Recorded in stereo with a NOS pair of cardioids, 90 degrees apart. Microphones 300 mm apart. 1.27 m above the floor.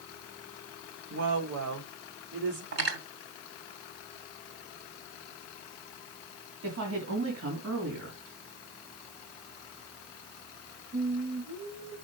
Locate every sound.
1.1 s a woman speaking: 55° right, 3 m; by 2.6 s 75° right, 3.5 m
2.7 s cutlery clinking: 50° right, 2.5 m
6.6 s a woman speaking: 55° right, 3 m
10.9 s singing: 60° right, 4.5 m